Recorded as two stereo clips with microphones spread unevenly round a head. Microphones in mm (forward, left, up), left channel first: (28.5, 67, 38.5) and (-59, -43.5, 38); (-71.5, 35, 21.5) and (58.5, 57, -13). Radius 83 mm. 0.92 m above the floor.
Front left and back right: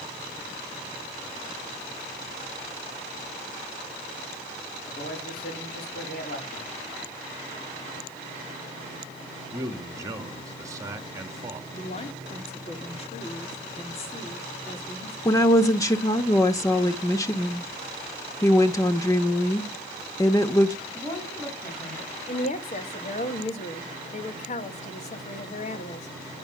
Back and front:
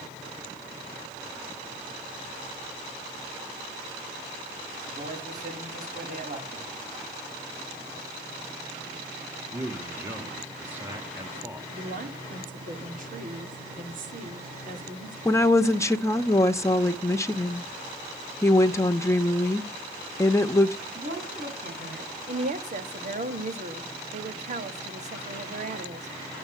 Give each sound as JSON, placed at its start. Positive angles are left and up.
{"t": 4.9, "sound": "a man speaking", "azimuth_deg": 30, "distance_m": 8.0}
{"t": 9.5, "sound": "a man speaking", "azimuth_deg": -60, "distance_m": 2.0}
{"t": 11.7, "sound": "a woman speaking", "azimuth_deg": 5, "distance_m": 3.0}
{"t": 15.2, "sound": "a woman speaking", "azimuth_deg": 120, "distance_m": 1.0}
{"t": 20.9, "sound": "a woman speaking", "azimuth_deg": -25, "distance_m": 7.5}
{"t": 22.3, "sound": "a woman speaking", "azimuth_deg": 15, "distance_m": 1.9}